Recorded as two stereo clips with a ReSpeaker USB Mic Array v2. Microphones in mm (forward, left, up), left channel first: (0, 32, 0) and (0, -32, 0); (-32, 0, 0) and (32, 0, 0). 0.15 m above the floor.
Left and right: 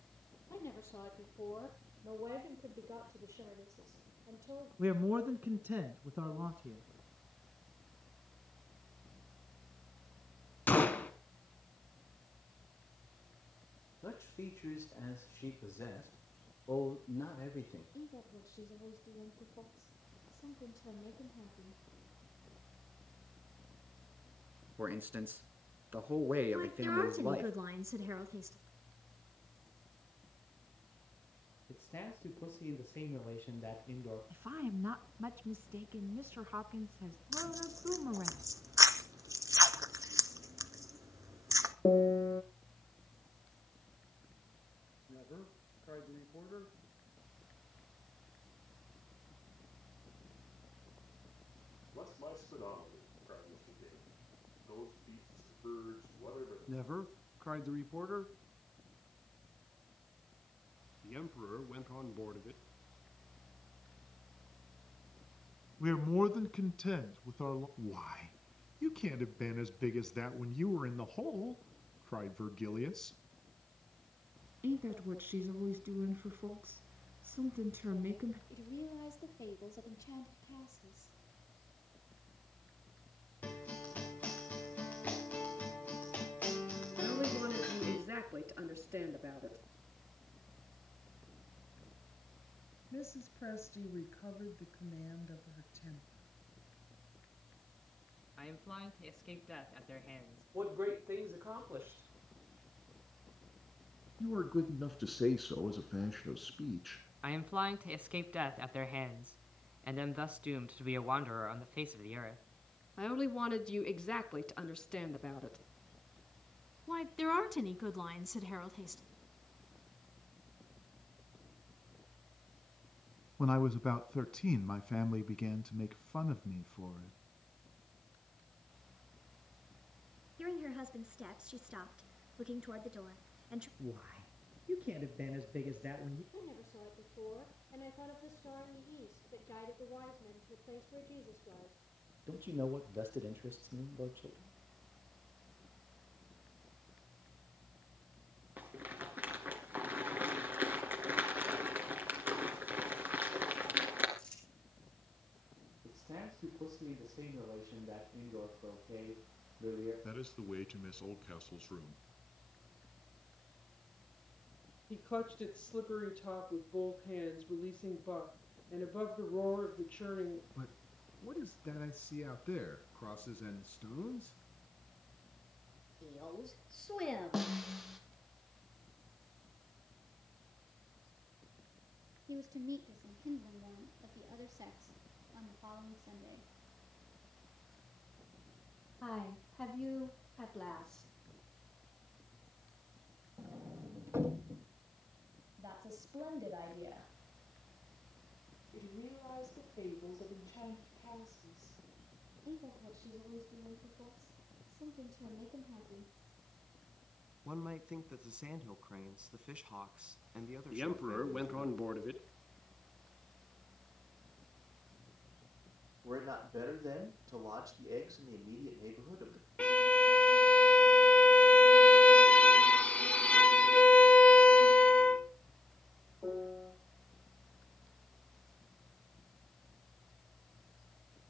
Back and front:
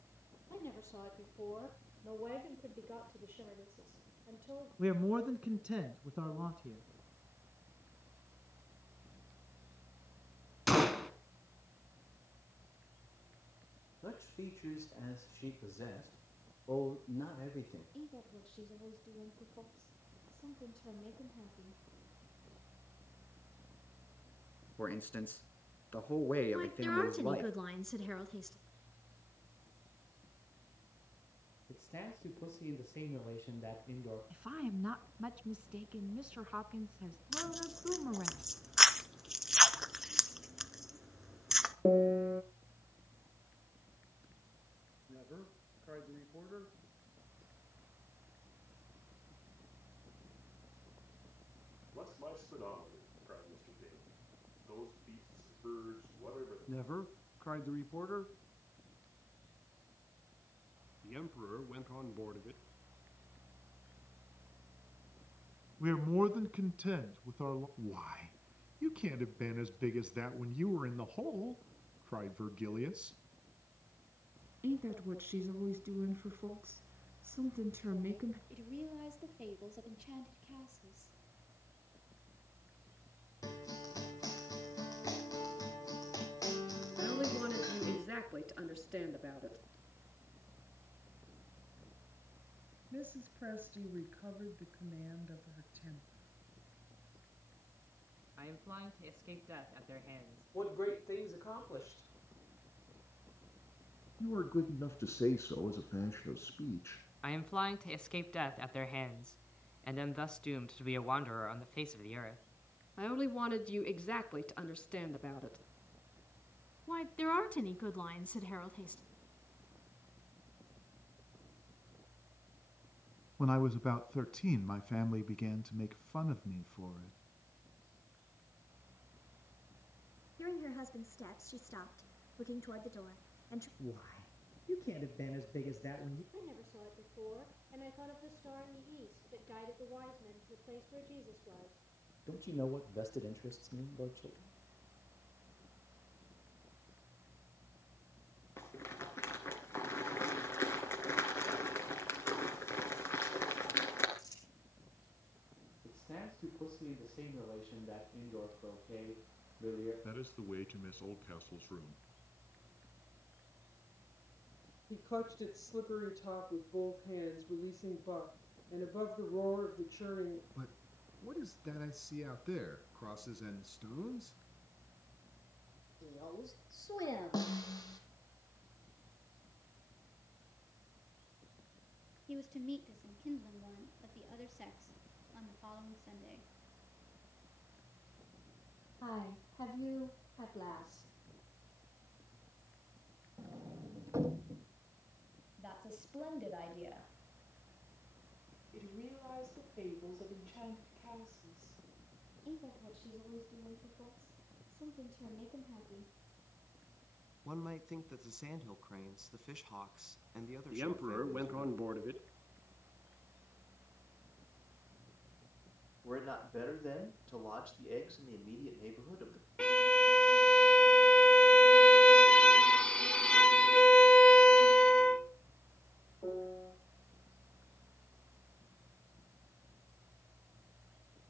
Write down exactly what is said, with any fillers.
I never saw it before. No wagon could be got to the Shardises until... We are more than content with our lot here. Such features as she possessed, oh, not everything. Ain't that what she's always doing for folks? Something to make them happy. For instance, the whole way of a family's life. There aren't any good lines, said Harold hastily. It stands to Pussy in the same relation that indoor... If I am not much mistaken, Mister Hawkins has thrown a boomerang. Never, cried the reporter. What's my speedometer? Cried Mister King. Goats, beasts, birds, whatever. Never, cried the reporter. The Emperor went on board of it. We are more than content with our... Lo- Why, you can't have been as big as that when you were in the hole, cried Virgilius. Ain't that what she's always doing for folks? Something to make them... It realized the fables of enchanted castles. I only wanted you exactly to understand about it. Missus Presty recovered the command of her temper. I am flying to escape death at their hands. What great things accomplished! You are good enough to say so as a fashion of speech. I am flying to escape death at their hands, and am thus doomed to be a wanderer on the face of the earth. I only wanted you exactly to understand about it. Why, there aren't any good lines, said Harold hastily. When I was about thirteen, my family began to make fun of me for it. Hearing her husband's steps, she stopped, looking toward the door, and... Tr- Why, you can't have been as big as that when you... I never saw it before, and I thought of the star in the east that guided the wise men to the place where Jesus was. Don't you know what vested interests mean, Lord Chiltern? Stands to Pussy in the same relation that indoor croquet, billiard... That is the way to Miss Oldcastle's room. He clutched its slippery top with both hands, releasing Buck, and above the roar of the churning... But what is that I see out there? Crosses and stones? He always swims. He was to meet with some kindling one of the other sex on the following Sunday. Hi, have you at last? That's a splendid idea. It realized the fables of enchanted castles. Ain't that what she's always doing for folks? Something to make them happy. One might think that the sandhill cranes, the fish hawks, and the other... The Emperor went on board of it. Were it not better, then, to lodge the eggs in the immediate neighborhood of the...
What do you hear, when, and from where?
0.5 s a woman speaking: 130° left, 4 m
2.0 s a woman speaking: 75° right, 3 m
4.8 s a man speaking: 65° right, 1.2 m
10.7 s a gunshot: 90° left, 1.2 m
14.0 s a man speaking: 130° left, 4.5 m
17.9 s a woman speaking: 100° left, 5.5 m
24.8 s a man speaking: 135° right, 1.6 m
26.5 s a woman speaking: 100° right, 2.5 m
31.7 s a man speaking: 135° left, 4 m
34.3 s a woman speaking: 65° right, 1.3 m
37.3 s tearing paper: 85° right, 0.6 m
41.9 s a piano: 65° left, 0.7 m
45.1 s a man speaking: 95° left, 3 m
51.9 s a man speaking: 100° left, 10 m
56.7 s a man speaking: 175° right, 1.2 m
61.0 s a man speaking: 105° left, 1.0 m
65.8 s a man speaking: 30° left, 1.1 m
67.8 s a man speaking: 30° left, 1.1 m
74.6 s a woman speaking: 45° right, 2.5 m
78.5 s a woman speaking: 75° left, 2.5 m
83.4 s a guitar: 150° left, 4.5 m
87.0 s a woman speaking: 80° right, 2.5 m
92.9 s a woman speaking: 55° left, 2.5 m
98.4 s a man speaking: 15° left, 1.3 m
100.5 s a woman speaking: 140° right, 6.5 m
104.2 s a man speaking: straight behind, 1.4 m
107.2 s a man speaking: 125° right, 1.1 m
113.0 s a woman speaking: 140° left, 1.1 m
116.9 s a woman speaking: 175° left, 1.0 m
123.4 s a man speaking: 130° left, 1.0 m
130.4 s a woman speaking: 165° right, 2.0 m
133.8 s a man speaking: 155° right, 2.5 m
136.3 s a woman speaking: 70° left, 2.5 m
142.3 s a man speaking: 140° right, 4.5 m
148.6 s a rattle: 145° right, 2.5 m
154.2 s crumpling: 165° left, 9 m
155.8 s a man speaking: 105° right, 6.5 m
160.0 s a man speaking: 155° left, 1.4 m
164.9 s a woman speaking: 155° left, 4.5 m
170.6 s a man speaking: 85° left, 1.3 m
176.0 s a woman speaking: 165° left, 4 m
177.3 s a snare drum: 175° right, 2.5 m
182.3 s a woman speaking: 90° right, 3 m
189.0 s a woman speaking: 165° left, 5 m
193.4 s a sliding door: 45° right, 1.0 m
195.6 s a woman speaking: 80° right, 4 m
198.7 s a woman speaking: 95° left, 9.5 m
202.4 s a woman speaking: 100° right, 5 m
207.4 s a man speaking: 65° right, 1.2 m
210.7 s a man speaking: 5° right, 1.4 m
216.0 s a man speaking: 110° right, 5.5 m
219.6 s a violin: 125° left, 0.6 m
226.2 s a piano: 175° right, 8.5 m